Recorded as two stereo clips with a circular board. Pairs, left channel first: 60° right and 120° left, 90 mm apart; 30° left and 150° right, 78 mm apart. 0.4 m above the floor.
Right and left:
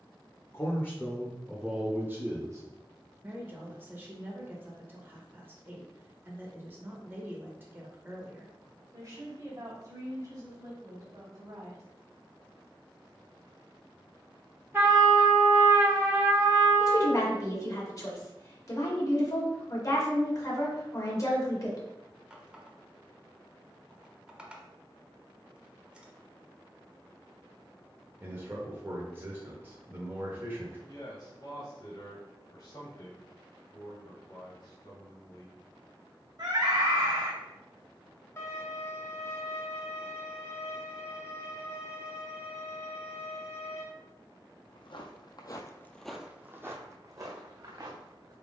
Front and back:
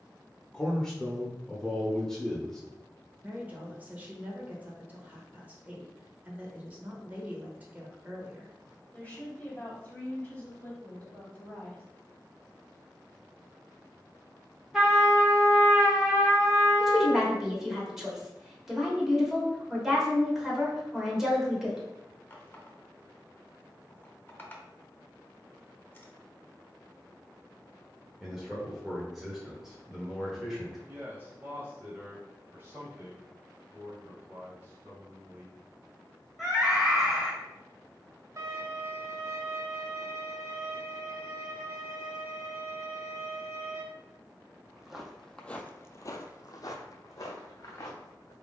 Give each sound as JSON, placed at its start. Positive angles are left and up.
{"t": 0.5, "sound": "a man speaking", "azimuth_deg": -45, "distance_m": 1.2}
{"t": 3.2, "sound": "a woman speaking", "azimuth_deg": 160, "distance_m": 1.0}
{"t": 8.9, "sound": "a woman speaking", "azimuth_deg": 90, "distance_m": 1.9}
{"t": 14.7, "sound": "a trumpet", "azimuth_deg": 130, "distance_m": 1.5}
{"t": 16.8, "sound": "a woman speaking", "azimuth_deg": -70, "distance_m": 1.3}
{"t": 22.3, "sound": "a running tap", "azimuth_deg": 55, "distance_m": 0.8}
{"t": 28.2, "sound": "a man speaking", "azimuth_deg": 130, "distance_m": 0.8}
{"t": 30.9, "sound": "a man speaking", "azimuth_deg": -90, "distance_m": 1.7}
{"t": 36.4, "sound": "a scream", "azimuth_deg": 125, "distance_m": 2.0}
{"t": 38.4, "sound": "a violin", "azimuth_deg": -110, "distance_m": 1.4}
{"t": 44.7, "sound": "footsteps", "azimuth_deg": -70, "distance_m": 0.9}